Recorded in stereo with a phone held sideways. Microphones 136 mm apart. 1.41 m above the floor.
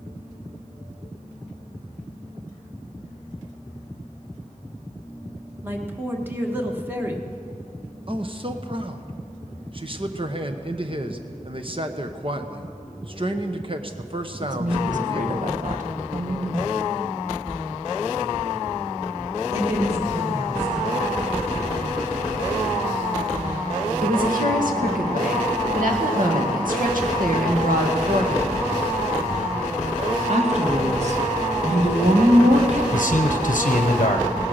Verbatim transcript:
My poor dear little fairy. Oh, so proud. She slipped her hand into his, and they sat there quietly, straining to catch the first sound of his gate. It was a curious crooked way, but at that moment it stretched clear and broad before her. Afterwards, the woman more seemed to see in the dark.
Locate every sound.
5.6 s a man speaking: 15° right (ahead or behind), 1.4 m
8.1 s a man speaking: 40° right (ahead or behind), 1.0 m
14.4 s a woman speaking: 70° right (ahead or behind), 1.1 m
19.5 s a woman speaking: 30° right (ahead or behind), 4.5 m
24.0 s a woman speaking: 80° right, 1.9 m
30.3 s a woman speaking: 55° right (ahead or behind), 1.7 m
32.9 s a man speaking: 55° left (ahead or behind), 0.9 m